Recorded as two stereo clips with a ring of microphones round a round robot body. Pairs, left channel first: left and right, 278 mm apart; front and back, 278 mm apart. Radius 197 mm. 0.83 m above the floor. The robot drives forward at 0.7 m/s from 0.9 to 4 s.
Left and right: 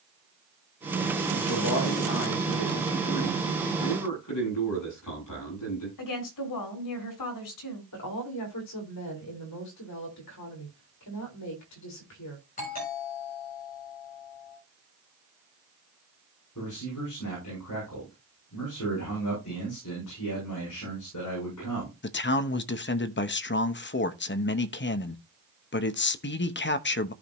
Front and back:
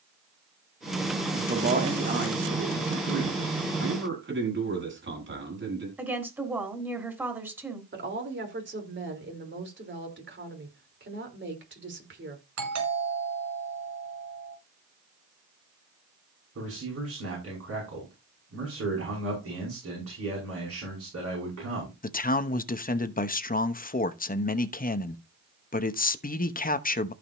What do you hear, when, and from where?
1.3 s a man speaking: 115° left, 2.5 m; by 3.4 s 140° left, 3 m
3.8 s a man speaking: 135° left, 9.5 m
6.0 s a woman speaking: 95° left, 4 m
7.9 s a woman speaking: 130° left, 3.5 m
12.6 s a doorbell: 160° left, 5 m
16.6 s a man speaking: 145° left, 7 m
22.0 s a man speaking: 50° left, 1.0 m